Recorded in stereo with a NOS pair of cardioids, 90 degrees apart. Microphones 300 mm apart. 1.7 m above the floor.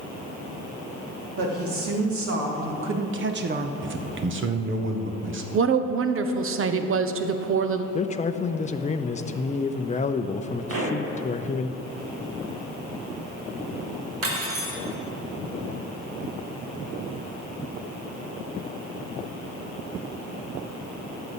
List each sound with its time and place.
1.4 s a woman speaking: 55° right, 3 m; by 3.7 s 35° right, 0.8 m
3.8 s a man speaking: 45° right, 1.2 m
5.5 s a woman speaking: 45° right, 1.0 m
7.9 s a man speaking: 25° left, 0.6 m
10.7 s a pop: 65° right, 2.0 m
14.2 s cutlery clinking: 55° right, 2.5 m